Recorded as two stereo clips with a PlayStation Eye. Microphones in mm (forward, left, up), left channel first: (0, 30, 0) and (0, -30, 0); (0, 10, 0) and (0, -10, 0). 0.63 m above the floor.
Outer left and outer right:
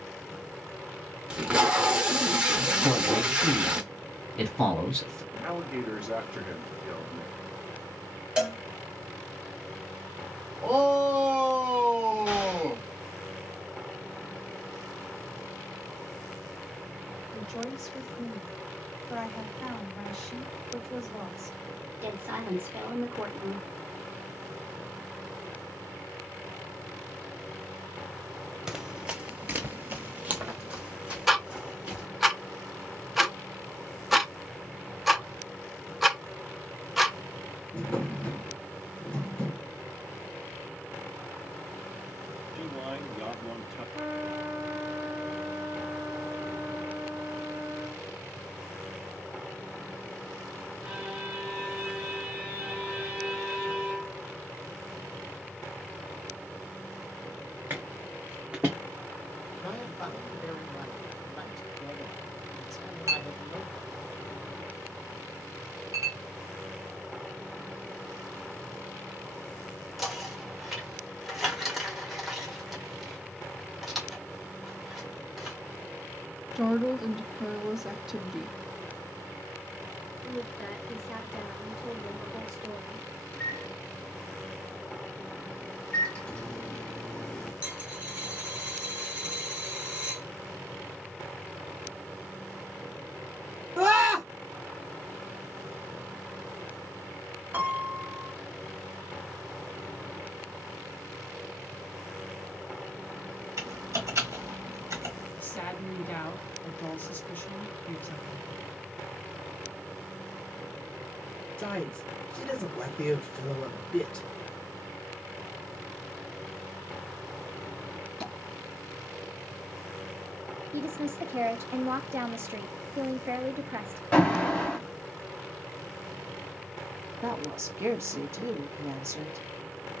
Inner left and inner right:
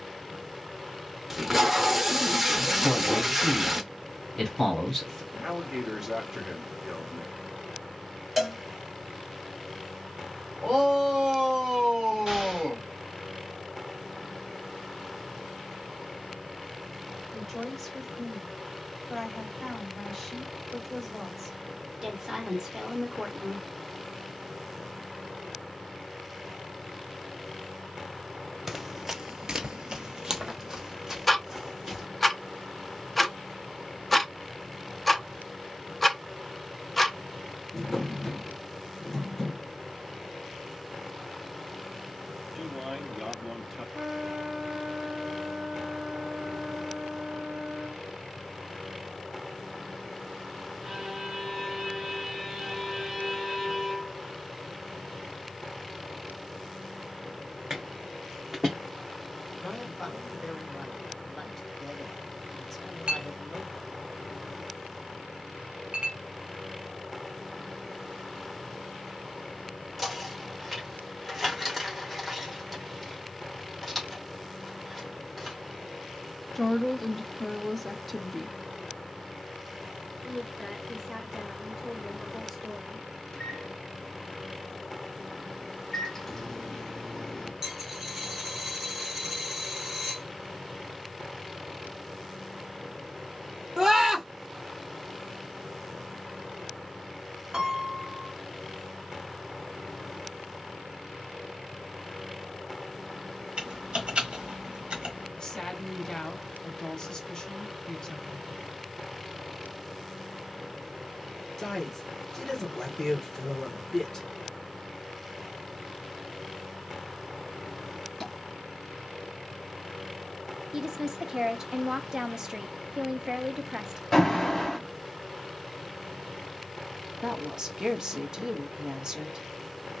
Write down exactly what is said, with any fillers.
forward speed. It follows. Alligators after him, yelled Nick. Oh! Rejoice with me, for I have found my sheep which was lost. Dead silence fell in the courtyard. I am bound bearing my lighted wagon at a time when I had no thought. Startled into perilous activity. With that, he sat down and told them the whole story. Ah! A saddening doubt, a dull suspicion creeps over me. Besides, she doesn't like the old fellow a bit. He dismissed the carriage and walked down the street, feeling fairly depressed. That lost scarcely, too, he answered.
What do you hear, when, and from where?
1.3 s tape being pulled: 20° right (ahead or behind), 0.7 m
2.8 s a man speaking: 15° left (ahead or behind), 1.7 m
5.3 s a man speaking: 25° right (ahead or behind), 1.5 m
8.4 s a cowbell: 15° right (ahead or behind), 1.0 m
10.6 s a shout: 10° right (ahead or behind), 3 m
12.3 s an explosion: 20° right (ahead or behind), 3 m
17.3 s a woman speaking: 5° left (ahead or behind), 2.5 m
22.0 s a woman speaking: 35° right (ahead or behind), 1.6 m
28.7 s running footsteps: 10° right (ahead or behind), 1.0 m; by 32.0 s 15° right (ahead or behind), 2.5 m
31.3 s ticking: 5° right (ahead or behind), 0.5 m
37.7 s a drawer: 20° left (ahead or behind), 1.9 m
42.5 s a man speaking: 10° right (ahead or behind), 0.9 m
43.9 s a trumpet: 30° right (ahead or behind), 1.2 m
50.8 s a violin: 15° right (ahead or behind), 1.5 m
57.7 s footsteps: 30° right (ahead or behind), 1.8 m; by 58.8 s 15° right (ahead or behind), 2 m
59.6 s a man speaking: 5° left (ahead or behind), 1.8 m
63.1 s a clink: 70° right (ahead or behind), 0.9 m
70.0 s knocking: 5° right (ahead or behind), 1.5 m
76.5 s a woman speaking: 5° right (ahead or behind), 0.5 m
80.2 s a woman speaking: centre (ahead or behind), 1.9 m
83.3 s a microwave: 20° left (ahead or behind), 1.4 m
87.6 s a dropped coin: 20° right (ahead or behind), 2.5 m
93.8 s a scream: 30° right (ahead or behind), 1.5 m
97.5 s a piano: 35° right (ahead or behind), 1.9 m
103.6 s typing on a keyboard: 55° right (ahead or behind), 1.5 m
105.4 s a woman speaking: 30° left (ahead or behind), 1.1 m
111.6 s a man speaking: 15° left (ahead or behind), 2 m
118.2 s tapping: 15° left (ahead or behind), 2 m
120.7 s a woman speaking: 40° right (ahead or behind), 0.7 m
124.1 s an alarm: 20° left (ahead or behind), 1.4 m
127.2 s a woman speaking: 45° right (ahead or behind), 0.8 m